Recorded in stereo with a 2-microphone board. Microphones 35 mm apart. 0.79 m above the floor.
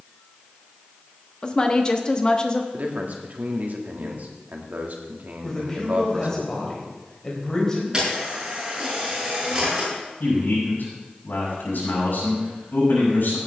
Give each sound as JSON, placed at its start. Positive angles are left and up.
{"t": 1.4, "sound": "a woman speaking", "side_deg": 25, "distance_m": 1.3}
{"t": 2.7, "sound": "a man speaking", "side_deg": -55, "distance_m": 1.9}
{"t": 5.4, "sound": "a man speaking", "side_deg": 15, "distance_m": 3.5}
{"t": 7.9, "sound": "a camera shutter", "side_deg": -25, "distance_m": 7.0}
{"t": 10.2, "sound": "a man speaking", "side_deg": 80, "distance_m": 6.0}